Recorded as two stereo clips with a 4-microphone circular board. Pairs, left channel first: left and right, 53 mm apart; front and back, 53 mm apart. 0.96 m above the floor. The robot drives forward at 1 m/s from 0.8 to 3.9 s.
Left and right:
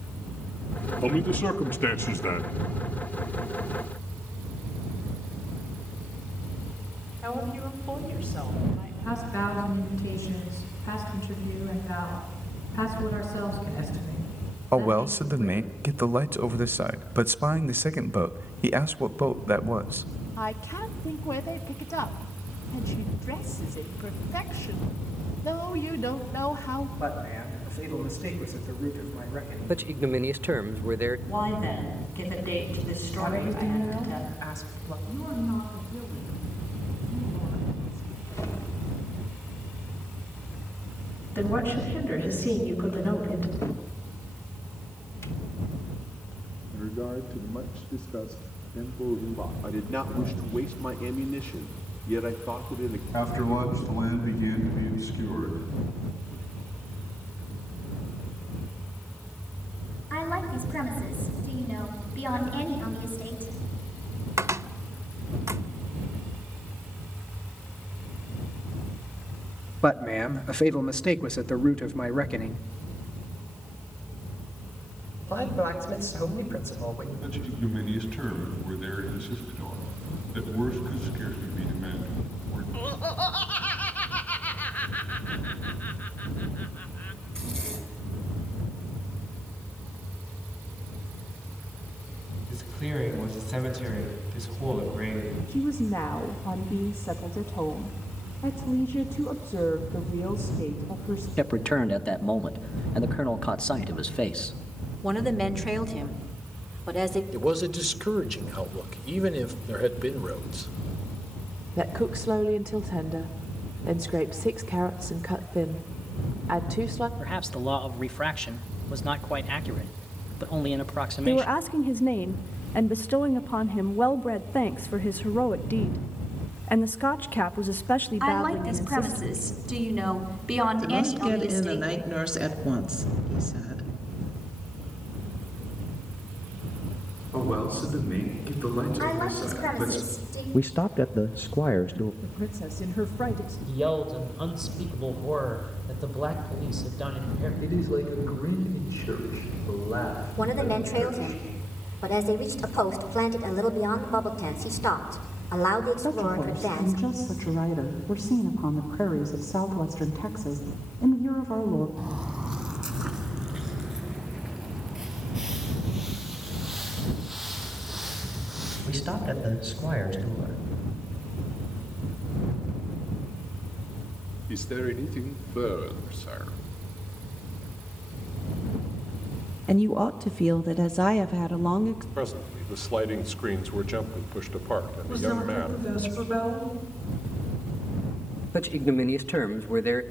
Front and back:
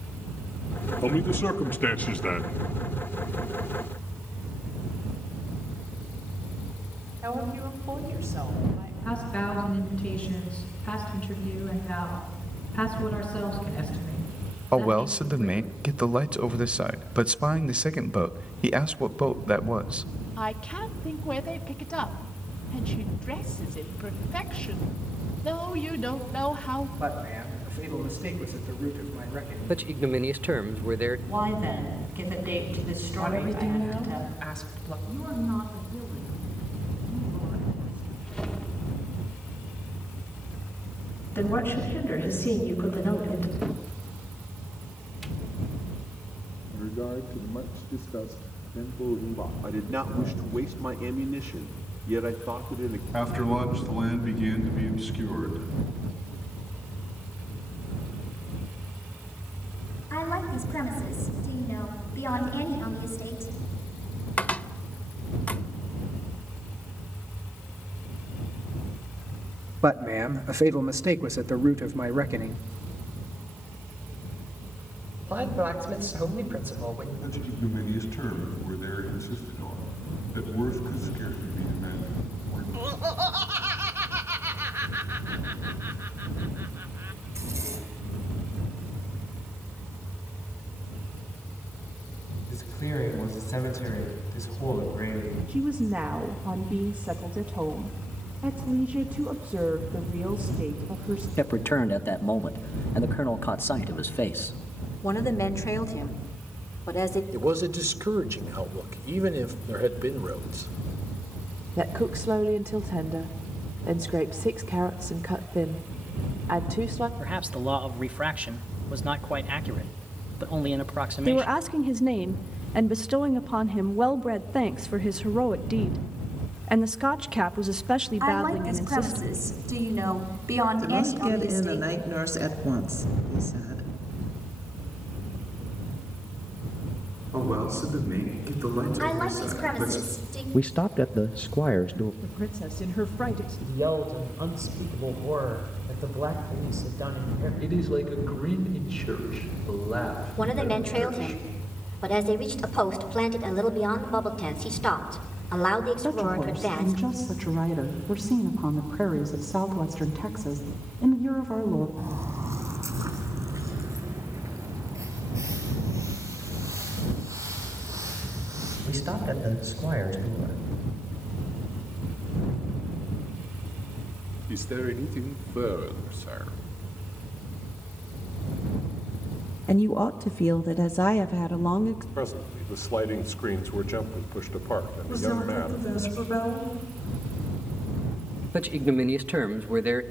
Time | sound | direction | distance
1.0 | a man speaking | 30° left | 1.8 m
7.2 | a woman speaking | 160° left | 4.5 m
9.0 | a woman speaking | 65° left | 9.5 m
14.7 | a man speaking | 120° right | 0.7 m
20.4 | a woman speaking | 65° left | 1.6 m
27.0 | a man speaking | 130° left | 7 m
29.7 | a man speaking | 130° right | 0.6 m
31.3 | a woman speaking | 135° left | 10 m
33.2 | a woman speaking | 75° left | 5.5 m
35.1 | a woman speaking | 120° left | 8.5 m
38.2 | a whoosh | 75° left | 1.5 m
41.4 | a woman speaking | 40° left | 9.5 m
43.6 | a cupboard door | 90° left | 1.1 m
46.7 | a man speaking | 20° left | 1.5 m
49.6 | a man speaking | 160° left | 1.3 m
53.1 | a man speaking | 90° left | 5 m
60.1 | a woman speaking | 35° left | 7 m
64.4 | a cupboard door | 60° right | 0.5 m
69.8 | a man speaking | 165° left | 0.9 m
75.2 | a man speaking | 130° left | 4.5 m
77.2 | a man speaking | 10° left | 8 m
82.7 | laughter | 145° left | 1.0 m
87.2 | a zipper | 170° left | 4 m
92.5 | a man speaking | 5° left | 7 m
95.5 | a woman speaking | 125° left | 1.7 m
101.4 | a man speaking | 25° left | 1.2 m
105.0 | a woman speaking | 5° left | 1.5 m
107.3 | a man speaking | 175° right | 1.3 m
111.8 | a woman speaking | 155° right | 0.7 m
117.2 | a man speaking | 155° left | 1.0 m
121.2 | a woman speaking | 110° left | 0.7 m
128.2 | a woman speaking | 175° right | 3 m
130.8 | a woman speaking | 170° right | 2.5 m
137.3 | a man speaking | 155° left | 9.5 m
139.0 | a woman speaking | 80° left | 4 m
140.5 | a man speaking | 55° left | 0.6 m
142.2 | a woman speaking | 65° left | 1.3 m
143.7 | a man speaking | 170° right | 4.5 m
147.6 | a man speaking | 80° left | 4.5 m
150.4 | a woman speaking | 70° left | 3 m
156.0 | a woman speaking | 90° left | 1.9 m
162.0 | footsteps | 165° right | 1.8 m
168.8 | a man speaking | 175° left | 4 m
174.5 | a man speaking | 155° left | 1.2 m
179.7 | a woman speaking | 20° left | 0.6 m
182.2 | a man speaking | 5° left | 1.7 m
185.1 | a woman speaking | 25° left | 9 m
188.5 | a man speaking | 125° left | 1.1 m